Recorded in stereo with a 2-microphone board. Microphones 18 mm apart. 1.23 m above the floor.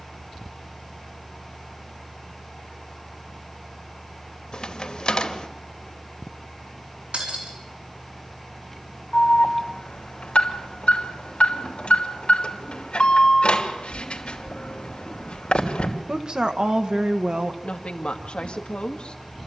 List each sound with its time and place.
4.5 s a crack: 55° left (ahead or behind), 1.4 m
7.1 s breaking glass: 70° right (ahead or behind), 5.5 m
9.1 s an alarm: 80° left, 2.5 m
16.1 s a woman speaking: 50° right (ahead or behind), 1.4 m
17.6 s a woman speaking: 75° left (ahead or behind), 2.0 m